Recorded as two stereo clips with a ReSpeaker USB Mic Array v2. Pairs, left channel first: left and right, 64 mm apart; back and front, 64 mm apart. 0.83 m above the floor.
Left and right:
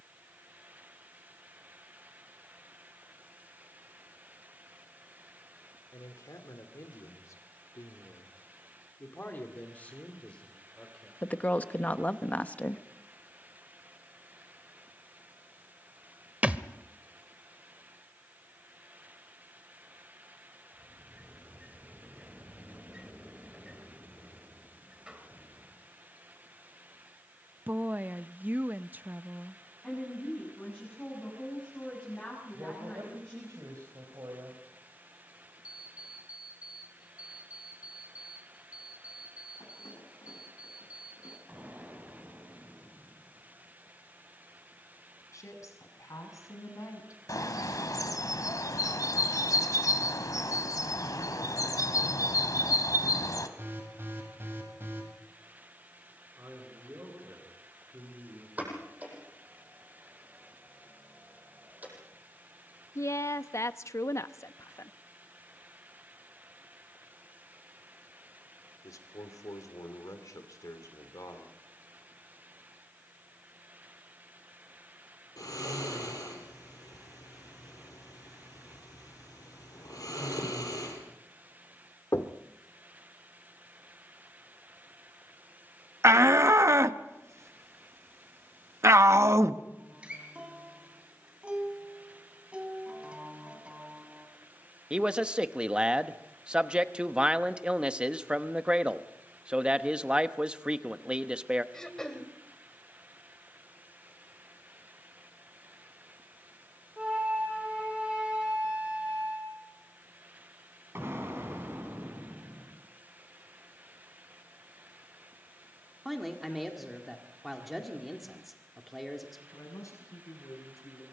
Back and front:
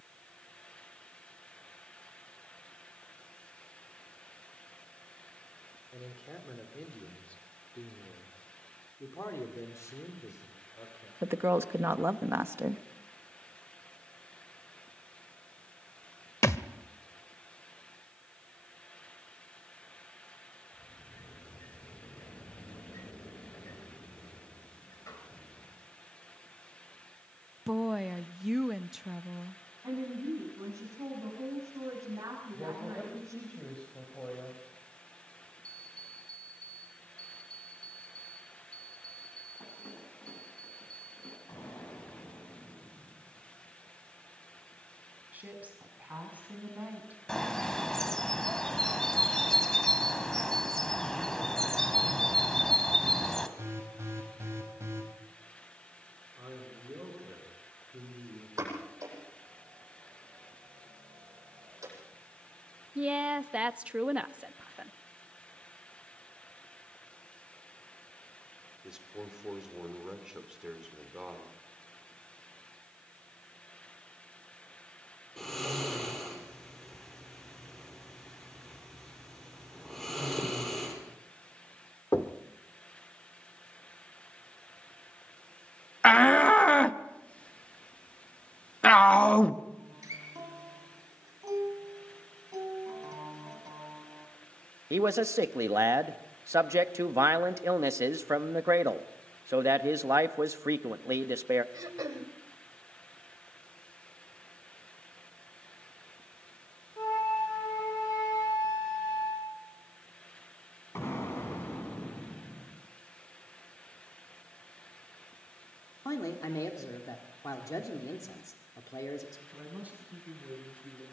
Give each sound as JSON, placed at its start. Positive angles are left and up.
{"t": 5.9, "sound": "a man speaking", "azimuth_deg": 100, "distance_m": 3.0}
{"t": 11.2, "sound": "a woman speaking", "azimuth_deg": 35, "distance_m": 0.9}
{"t": 16.4, "sound": "a thud", "azimuth_deg": -155, "distance_m": 1.1}
{"t": 20.7, "sound": "a sliding door", "azimuth_deg": -165, "distance_m": 3.5}
{"t": 27.7, "sound": "a woman speaking", "azimuth_deg": -80, "distance_m": 0.6}
{"t": 29.8, "sound": "a woman speaking", "azimuth_deg": 10, "distance_m": 7.0}
{"t": 32.5, "sound": "a man speaking", "azimuth_deg": -105, "distance_m": 3.5}
{"t": 35.6, "sound": "an alarm clock", "azimuth_deg": 110, "distance_m": 5.0}
{"t": 41.5, "sound": "an explosion", "azimuth_deg": -155, "distance_m": 6.5}
{"t": 45.3, "sound": "a woman speaking", "azimuth_deg": 60, "distance_m": 6.0}
{"t": 47.3, "sound": "a bird", "azimuth_deg": 100, "distance_m": 1.8}
{"t": 53.6, "sound": "an alarm", "azimuth_deg": -40, "distance_m": 7.5}
{"t": 56.4, "sound": "a man speaking", "azimuth_deg": -45, "distance_m": 9.0}
{"t": 58.6, "sound": "a pop", "azimuth_deg": -25, "distance_m": 8.5}
{"t": 63.0, "sound": "a woman speaking", "azimuth_deg": 70, "distance_m": 0.7}
{"t": 68.8, "sound": "a man speaking", "azimuth_deg": 80, "distance_m": 3.0}
{"t": 75.4, "sound": "snoring", "azimuth_deg": 100, "distance_m": 9.5}
{"t": 82.1, "sound": "knocking", "azimuth_deg": 140, "distance_m": 1.3}
{"t": 86.0, "sound": "a shout", "azimuth_deg": -115, "distance_m": 0.9}
{"t": 89.8, "sound": "a guitar", "azimuth_deg": -20, "distance_m": 4.0}
{"t": 94.9, "sound": "a man speaking", "azimuth_deg": -20, "distance_m": 0.9}
{"t": 101.7, "sound": "throat clearing", "azimuth_deg": 10, "distance_m": 1.9}
{"t": 107.0, "sound": "a flute", "azimuth_deg": -160, "distance_m": 4.5}
{"t": 111.0, "sound": "an explosion", "azimuth_deg": -135, "distance_m": 3.0}
{"t": 116.0, "sound": "a man speaking", "azimuth_deg": -175, "distance_m": 2.0}
{"t": 119.5, "sound": "a man speaking", "azimuth_deg": 60, "distance_m": 7.0}